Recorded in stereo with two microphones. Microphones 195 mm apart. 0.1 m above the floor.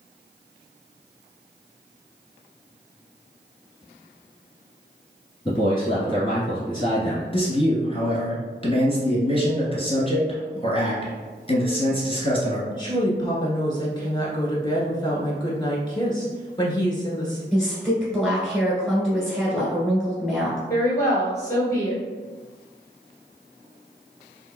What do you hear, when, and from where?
5.5 s a man speaking: 25° left (ahead or behind), 1.8 m
7.3 s a man speaking: 30° left (ahead or behind), 1.4 m
12.7 s a woman speaking: 25° left (ahead or behind), 1.1 m
17.5 s a woman speaking: 5° left (ahead or behind), 1.7 m
20.7 s a woman speaking: 15° left (ahead or behind), 1.9 m